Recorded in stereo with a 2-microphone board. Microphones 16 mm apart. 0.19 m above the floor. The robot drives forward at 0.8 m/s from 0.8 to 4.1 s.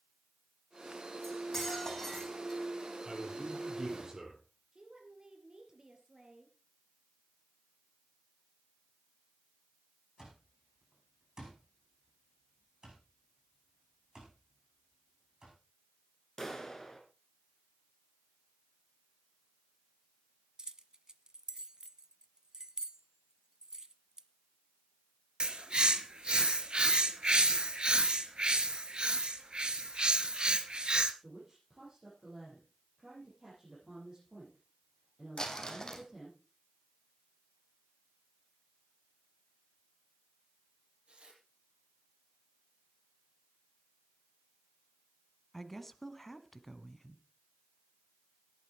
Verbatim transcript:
I will do my duty, sir. You wouldn't leave me to be a slave. The witch tossed up the ladder, trying to catch it upon this point, and on the last attempt, I guess we'll have to go in.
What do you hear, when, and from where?
1.2 s cutlery clinking: 15° left (ahead or behind), 7 m
3.0 s a man speaking: 40° right (ahead or behind), 5.5 m; by 4.4 s 35° right (ahead or behind), 6 m
4.7 s a woman speaking: 40° right (ahead or behind), 4 m
10.2 s an alarm clock: 35° right (ahead or behind), 6.5 m
16.4 s a clap: 30° left (ahead or behind), 2.5 m
20.6 s keys jangling: 45° right (ahead or behind), 0.9 m
25.4 s a bird: 65° right (ahead or behind), 1.0 m
31.2 s a woman speaking: 30° right (ahead or behind), 8.5 m
35.4 s crumpling: 35° left (ahead or behind), 2 m
41.1 s tearing paper: 65° right (ahead or behind), 4.5 m
45.5 s a woman speaking: 15° left (ahead or behind), 1.2 m